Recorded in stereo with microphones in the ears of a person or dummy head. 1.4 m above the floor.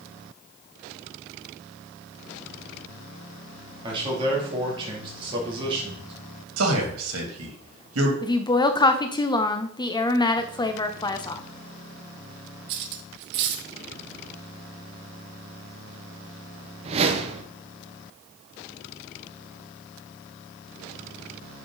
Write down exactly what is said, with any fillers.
I shall therefore change the supposition. Sire, said he, your... If you boil coffee too long, the aromatic flavor flies off.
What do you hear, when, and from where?
3.8 s a man speaking: 35° right (ahead or behind), 2.5 m
6.6 s a man speaking: 85° right, 3 m
8.2 s a woman speaking: 20° left (ahead or behind), 0.8 m
12.7 s cutlery clinking: 55° right (ahead or behind), 0.9 m
16.8 s a whoosh: 40° right (ahead or behind), 0.9 m